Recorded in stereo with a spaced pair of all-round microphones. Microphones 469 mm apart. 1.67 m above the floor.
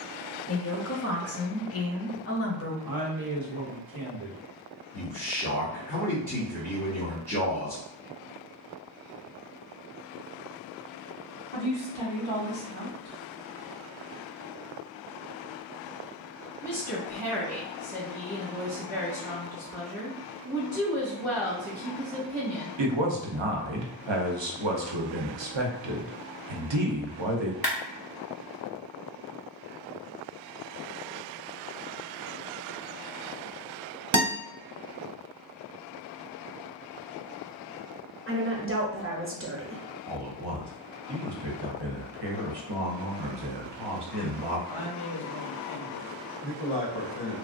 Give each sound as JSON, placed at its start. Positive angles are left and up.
{"t": 0.5, "sound": "a woman speaking", "side_deg": 30, "distance_m": 0.7}
{"t": 2.9, "sound": "a woman speaking", "side_deg": -50, "distance_m": 0.6}
{"t": 4.9, "sound": "a man speaking", "side_deg": 30, "distance_m": 1.2}
{"t": 11.5, "sound": "a woman speaking", "side_deg": 80, "distance_m": 1.7}
{"t": 16.6, "sound": "a woman speaking", "side_deg": 85, "distance_m": 1.5}
{"t": 22.8, "sound": "a man speaking", "side_deg": -65, "distance_m": 0.7}
{"t": 27.6, "sound": "a clap", "side_deg": 50, "distance_m": 0.8}
{"t": 34.1, "sound": "a guitar", "side_deg": -75, "distance_m": 0.8}
{"t": 38.3, "sound": "a woman speaking", "side_deg": -25, "distance_m": 0.9}
{"t": 40.1, "sound": "a man speaking", "side_deg": -60, "distance_m": 0.9}
{"t": 44.7, "sound": "a woman speaking", "side_deg": 55, "distance_m": 0.9}
{"t": 46.4, "sound": "a man speaking", "side_deg": 60, "distance_m": 1.4}